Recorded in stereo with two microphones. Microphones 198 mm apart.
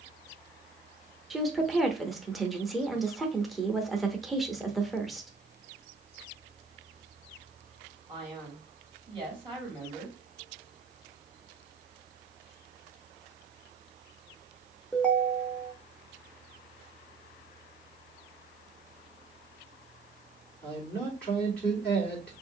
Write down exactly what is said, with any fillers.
She was prepared for this contingency, and a second key was as efficacious as the first. Ion. Yes, I remember. I'm not trying to add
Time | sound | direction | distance
1.3 | a woman speaking | centre (ahead or behind) | 0.8 m
8.1 | a man speaking | 25° right (ahead or behind) | 2.5 m
14.9 | a ringtone | 5° left (ahead or behind) | 0.7 m
20.6 | a man speaking | 5° left (ahead or behind) | 1.6 m